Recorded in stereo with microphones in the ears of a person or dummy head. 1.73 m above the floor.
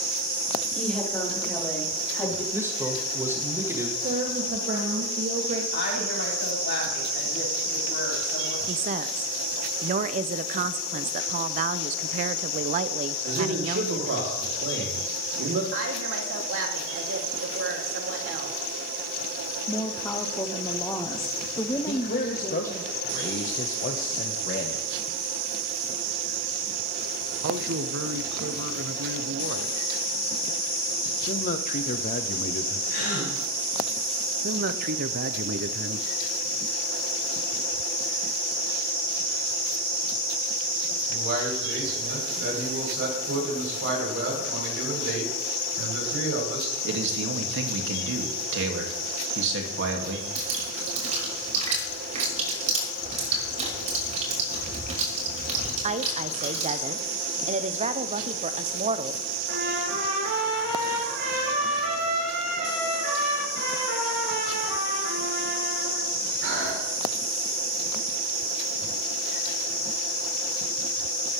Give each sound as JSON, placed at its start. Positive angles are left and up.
{"t": 0.8, "sound": "a woman speaking", "side_deg": 5, "distance_m": 5.5}
{"t": 2.5, "sound": "a man speaking", "side_deg": -15, "distance_m": 3.0}
{"t": 4.0, "sound": "a woman speaking", "side_deg": -50, "distance_m": 3.0}
{"t": 5.7, "sound": "a woman speaking", "side_deg": 55, "distance_m": 9.5}
{"t": 8.7, "sound": "a woman speaking", "side_deg": -40, "distance_m": 0.8}
{"t": 13.2, "sound": "a man speaking", "side_deg": -70, "distance_m": 4.0}
{"t": 15.7, "sound": "a woman speaking", "side_deg": -70, "distance_m": 3.0}
{"t": 19.7, "sound": "a woman speaking", "side_deg": 15, "distance_m": 1.0}
{"t": 21.9, "sound": "a man speaking", "side_deg": 45, "distance_m": 1.7}
{"t": 27.4, "sound": "a man speaking", "side_deg": -65, "distance_m": 0.9}
{"t": 31.3, "sound": "a man speaking", "side_deg": 45, "distance_m": 0.9}
{"t": 32.9, "sound": "a gasp", "side_deg": 55, "distance_m": 9.5}
{"t": 34.4, "sound": "a man speaking", "side_deg": -45, "distance_m": 0.8}
{"t": 41.1, "sound": "a man speaking", "side_deg": -65, "distance_m": 9.5}
{"t": 46.8, "sound": "a man speaking", "side_deg": -70, "distance_m": 2.5}
{"t": 50.4, "sound": "dripping", "side_deg": -45, "distance_m": 6.0}
{"t": 55.8, "sound": "a woman speaking", "side_deg": -35, "distance_m": 1.0}
{"t": 59.5, "sound": "a trumpet", "side_deg": -60, "distance_m": 7.0}
{"t": 66.4, "sound": "breathing", "side_deg": -70, "distance_m": 4.5}